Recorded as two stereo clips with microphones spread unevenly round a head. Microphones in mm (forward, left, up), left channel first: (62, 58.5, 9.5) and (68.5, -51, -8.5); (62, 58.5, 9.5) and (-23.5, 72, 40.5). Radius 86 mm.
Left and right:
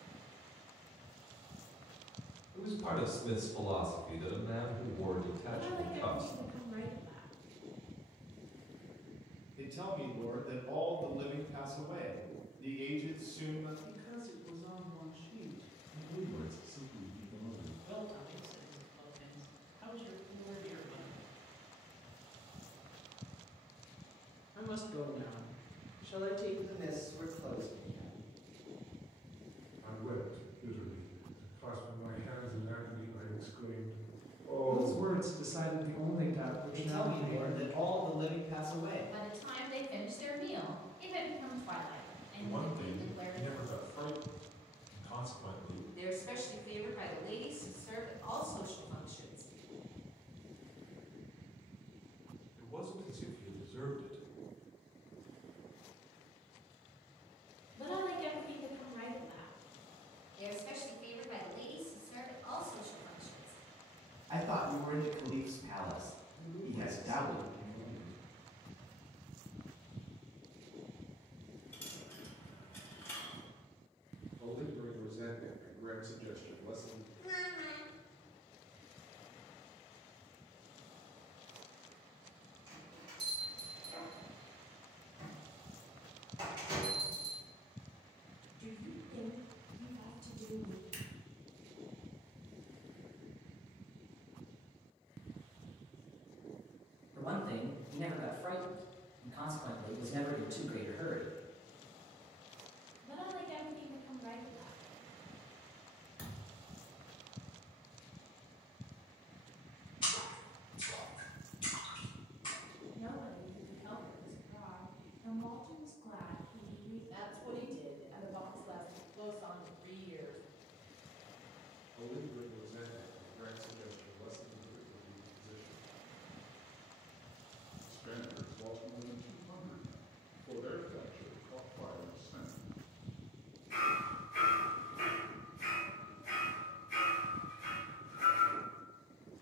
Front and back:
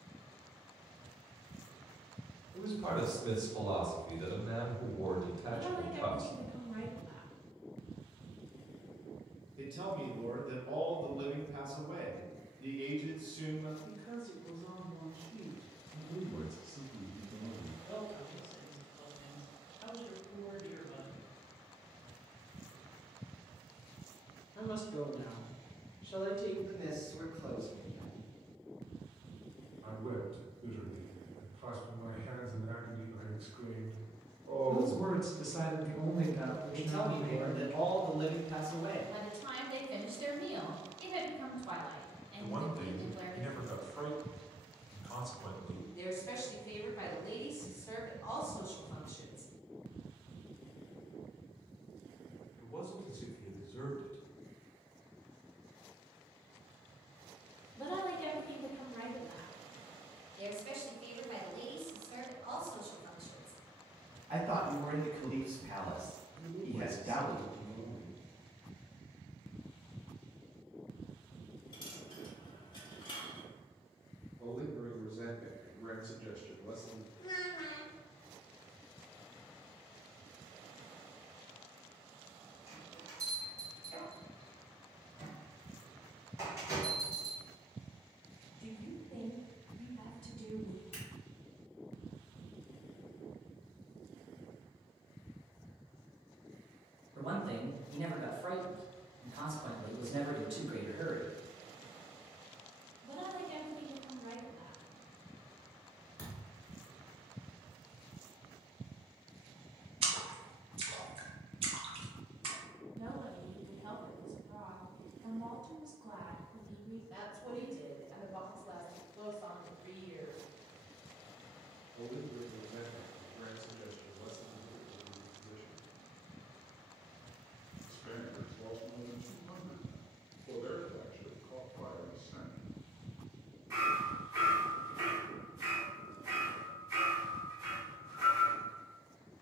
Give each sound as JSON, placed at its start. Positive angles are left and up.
{"t": 2.5, "sound": "a man speaking", "azimuth_deg": 120, "distance_m": 1.1}
{"t": 5.5, "sound": "a woman speaking", "azimuth_deg": -90, "distance_m": 0.5}
{"t": 9.6, "sound": "a man speaking", "azimuth_deg": -135, "distance_m": 0.7}
{"t": 13.8, "sound": "a woman speaking", "azimuth_deg": -110, "distance_m": 0.7}
{"t": 15.9, "sound": "a man speaking", "azimuth_deg": -150, "distance_m": 0.5}
{"t": 17.8, "sound": "a man speaking", "azimuth_deg": 5, "distance_m": 1.0}
{"t": 24.6, "sound": "a woman speaking", "azimuth_deg": 40, "distance_m": 0.7}
{"t": 26.6, "sound": "a man speaking", "azimuth_deg": -130, "distance_m": 0.9}
{"t": 29.8, "sound": "a man speaking", "azimuth_deg": 155, "distance_m": 0.9}
{"t": 34.7, "sound": "a woman speaking", "azimuth_deg": -65, "distance_m": 0.7}
{"t": 36.7, "sound": "a man speaking", "azimuth_deg": -165, "distance_m": 1.0}
{"t": 39.1, "sound": "a woman speaking", "azimuth_deg": 140, "distance_m": 1.2}
{"t": 42.4, "sound": "a man speaking", "azimuth_deg": 65, "distance_m": 1.0}
{"t": 46.0, "sound": "a woman speaking", "azimuth_deg": 25, "distance_m": 1.1}
{"t": 52.6, "sound": "a man speaking", "azimuth_deg": -5, "distance_m": 0.8}
{"t": 57.8, "sound": "a woman speaking", "azimuth_deg": 40, "distance_m": 0.9}
{"t": 60.4, "sound": "a woman speaking", "azimuth_deg": 155, "distance_m": 1.0}
{"t": 64.3, "sound": "a man speaking", "azimuth_deg": -155, "distance_m": 1.2}
{"t": 66.4, "sound": "a man speaking", "azimuth_deg": 90, "distance_m": 0.8}
{"t": 71.7, "sound": "a dropped coin", "azimuth_deg": 30, "distance_m": 0.8}
{"t": 74.4, "sound": "a man speaking", "azimuth_deg": -125, "distance_m": 0.7}
{"t": 77.2, "sound": "a child speaking", "azimuth_deg": 45, "distance_m": 0.7}
{"t": 82.7, "sound": "a bell", "azimuth_deg": -115, "distance_m": 0.7}
{"t": 88.6, "sound": "a woman speaking", "azimuth_deg": -80, "distance_m": 0.8}
{"t": 90.9, "sound": "scissors", "azimuth_deg": -65, "distance_m": 1.2}
{"t": 97.2, "sound": "a man speaking", "azimuth_deg": -155, "distance_m": 1.2}
{"t": 103.0, "sound": "a woman speaking", "azimuth_deg": 170, "distance_m": 1.1}
{"t": 106.2, "sound": "a thud", "azimuth_deg": 55, "distance_m": 1.2}
{"t": 110.0, "sound": "a splash", "azimuth_deg": 155, "distance_m": 0.5}
{"t": 113.0, "sound": "a woman speaking", "azimuth_deg": 125, "distance_m": 1.3}
{"t": 117.1, "sound": "a woman speaking", "azimuth_deg": -95, "distance_m": 0.9}
{"t": 121.9, "sound": "a man speaking", "azimuth_deg": -150, "distance_m": 1.1}
{"t": 127.9, "sound": "a man speaking", "azimuth_deg": 50, "distance_m": 1.2}
{"t": 133.7, "sound": "hammering", "azimuth_deg": 120, "distance_m": 1.2}